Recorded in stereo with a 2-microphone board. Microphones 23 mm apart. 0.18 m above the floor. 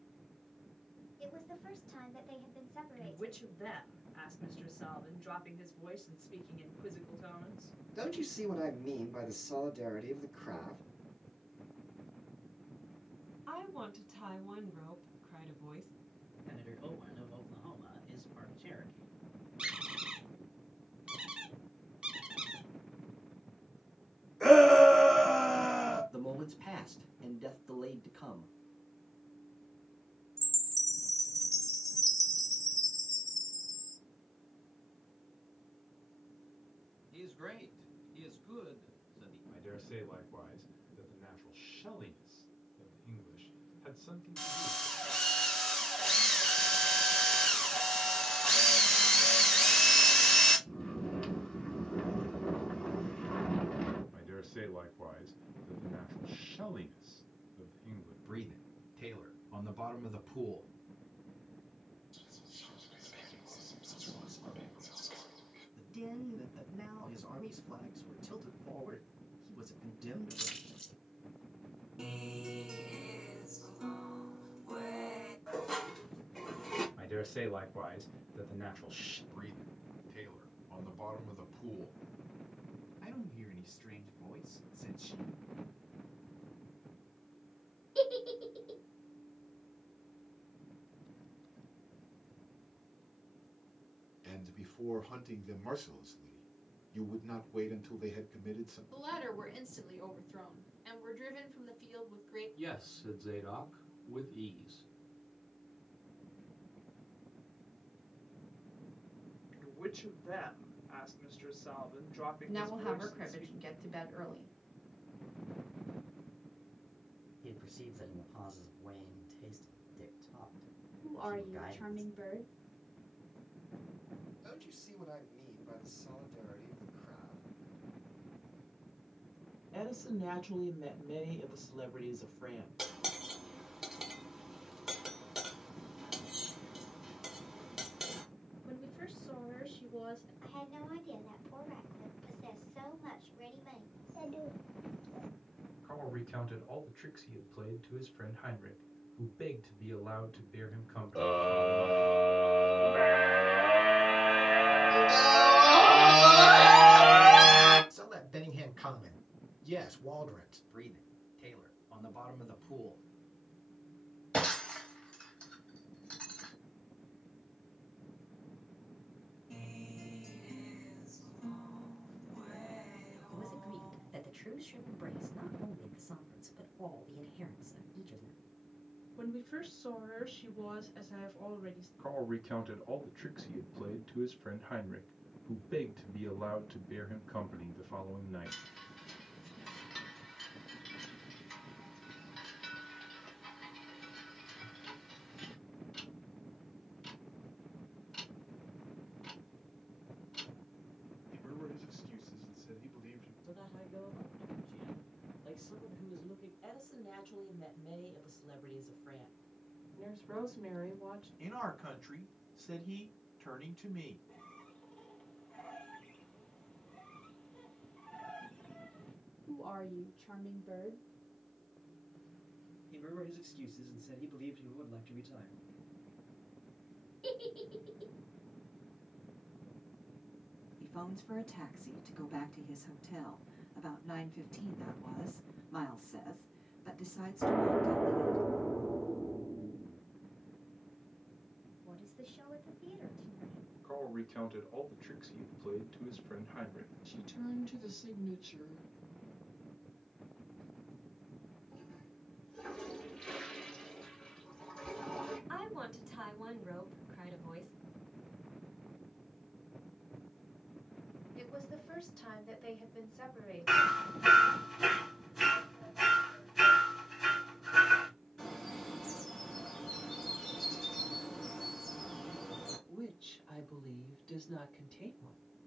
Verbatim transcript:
It was the first time that they had been separated. And which of them? Asked Mister Salvin, dropping his voice and speaking in quizzical tones. Don't you see what I mean by the solidarity of the craft? I want to tie one rope, cried a voice. Senator Owen of Oklahoma is part Cherokee. The moments passed, and death delayed to come. He is great. He is good, said he. I dare say, likewise, that the natural shelliness of the English had something to do with it. I dare say, likewise, that the natural shelliness of the English. Breathing. Taylor, on the bottom of the pool. The din meant that now his army's flags were tilted forward. He was a condemned. I dare say, likewise, that the natural sh. Breathing. Taylor, on the bottom of the pool. I don't hear any strange voice, said she. And before hunting them mercilessly, you would not wait until they had committed some... The latter were instantly overthrown, and were driven from the field with great... Yes, said Zadok, with ease. And which of them? Asked Mister Salvin, dropping now his we'll have her cribbage and get to bed early. He perceived that in the pauses of weighing and tasting, Dick talked. Who are you, guidance. Charming bird? Don't you see what I mean by the solidarity of the crowd? Edison naturally met many of the celebrities of France. When we first saw her, she was... I had no idea that poor Ratcliffe possessed so much ready money. I do. Carl recounted all the tricks he had played to his friend Heinrich, who begged to be allowed to bear him company. Uh... Sell that Benningham Common. Yes, Waldron's. Breathing. Taylor, on the bottom of the pool. It was agreed that the truce should embrace not only the sovereigns, but all the adherents of each of them. When we first saw her, she was, as I have already said. Carl recounted all the tricks he had played to his friend Heinrich, who begged to be allowed to bear him company the following night. Here were his excuses and said he believed him. So that I go about it, Jim. Like someone who is looking... Edison naturally met many of the celebrities of France. Nurse Rosemary watched... In our country, said he, turning to me. Who are you, charming bird? He murmured his excuses and said he believed he would like to retire. He phones for a taxi to go back to his hotel. About nine fifteen that was, Miles says, but decides to walk down the hill. What is the show at the theater tonight? Carl recounted all the tricks he had played to his friend Heinrich. She turned to the signature. I want to tie one rope, cried a voice. It was the first time that they had been separated. Which, I believe, does not contain one.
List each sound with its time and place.
1.2 s a woman speaking: 25° left (ahead or behind), 1.7 m
3.0 s a woman speaking: 45° left (ahead or behind), 1.8 m
8.0 s a man speaking: 25° left (ahead or behind), 1.4 m
13.5 s a woman speaking: 25° right (ahead or behind), 1.3 m
16.5 s a man speaking: 40° left (ahead or behind), 1.6 m
19.6 s a squeak: 75° right (ahead or behind), 0.5 m
24.4 s a shout: 25° left (ahead or behind), 1.8 m
26.1 s a man speaking: 25° right (ahead or behind), 1.0 m
30.4 s a chime: 25° left (ahead or behind), 0.7 m
37.1 s a man speaking: 20° right (ahead or behind), 1.3 m
39.5 s a man speaking: 35° left (ahead or behind), 2 m
44.4 s a drill: 40° left (ahead or behind), 1.2 m
50.7 s snoring: 60° left (ahead or behind), 1.1 m
54.1 s a man speaking: 20° right (ahead or behind), 1.3 m
58.2 s a man speaking: 25° right (ahead or behind), 1.5 m
62.1 s whispering: 10° left (ahead or behind), 1.1 m
65.8 s a man speaking: 20° right (ahead or behind), 1.5 m
70.3 s a splash: 50° left (ahead or behind), 1.1 m
72.0 s a guitar: 35° right (ahead or behind), 0.6 m
75.5 s dishes clattering: 20° left (ahead or behind), 0.7 m
77.0 s a man speaking: 25° left (ahead or behind), 1.7 m
79.3 s a man speaking: 10° right (ahead or behind), 1.0 m
83.0 s a man speaking: 40° left (ahead or behind), 1.5 m
88.0 s a giggle: 35° left (ahead or behind), 2 m
94.2 s a man speaking: 5° left (ahead or behind), 1.1 m
98.9 s a woman speaking: 20° left (ahead or behind), 1.2 m
102.6 s a man speaking: 25° left (ahead or behind), 1.5 m
109.5 s a woman speaking: 35° left (ahead or behind), 1.4 m
112.5 s a woman speaking: 20° right (ahead or behind), 1.0 m
117.4 s a man speaking: 10° right (ahead or behind), 1.5 m
121.0 s a woman speaking: 30° left (ahead or behind), 1.2 m
124.4 s a man speaking: 10° left (ahead or behind), 1.1 m
129.7 s a woman speaking: centre (ahead or behind), 1.4 m
132.8 s cutlery clinking: 15° right (ahead or behind), 0.7 m
138.7 s a woman speaking: 40° left (ahead or behind), 1.8 m
140.4 s a woman speaking: 10° left (ahead or behind), 1.7 m
143.9 s a child speaking: 50° left (ahead or behind), 1.1 m
145.8 s a man speaking: 40° left (ahead or behind), 1.9 m
151.2 s a scream: 10° left (ahead or behind), 1.6 m
157.9 s a man speaking: 15° right (ahead or behind), 1.5 m
160.7 s a man speaking: 35° left (ahead or behind), 1.6 m
164.3 s breaking glass: 75° left (ahead or behind), 1.4 m
169.5 s a guitar: 20° left (ahead or behind), 1.6 m
173.3 s a man speaking: 10° right (ahead or behind), 1.2 m
179.2 s a woman speaking: 20° left (ahead or behind), 1.1 m
182.0 s a man speaking: 20° right (ahead or behind), 1.3 m
188.4 s a chime: 10° left (ahead or behind), 1.0 m
194.6 s ticking: 20° left (ahead or behind), 1.6 m
201.3 s a man speaking: centre (ahead or behind), 1.2 m
203.4 s a man speaking: 35° left (ahead or behind), 2.0 m
206.6 s a woman speaking: 45° left (ahead or behind), 1.8 m
210.0 s a woman speaking: 15° right (ahead or behind), 1.3 m
211.4 s a man speaking: 5° left (ahead or behind), 1.4 m
214.3 s a squeak: 90° left, 0.6 m
219.5 s a woman speaking: 30° left (ahead or behind), 1.6 m
222.9 s a man speaking: 40° left (ahead or behind), 2 m
227.2 s a giggle: 25° left (ahead or behind), 1.3 m
230.8 s a woman speaking: 35° left (ahead or behind), 1.6 m
237.4 s an explosion: 35° left (ahead or behind), 1.6 m
241.8 s a woman speaking: 25° right (ahead or behind), 1.1 m
243.8 s a man speaking: 35° left (ahead or behind), 1.3 m
247.1 s a woman speaking: 10° left (ahead or behind), 1.1 m
250.4 s a toilet flushing: 55° left (ahead or behind), 1.3 m
255.5 s a woman speaking: 15° right (ahead or behind), 1.6 m
261.4 s a woman speaking: 40° left (ahead or behind), 2.0 m
263.7 s hammering: 5° right (ahead or behind), 0.9 m
268.4 s a bird: 20° left (ahead or behind), 1.8 m
272.9 s a woman speaking: 40° left (ahead or behind), 1.6 m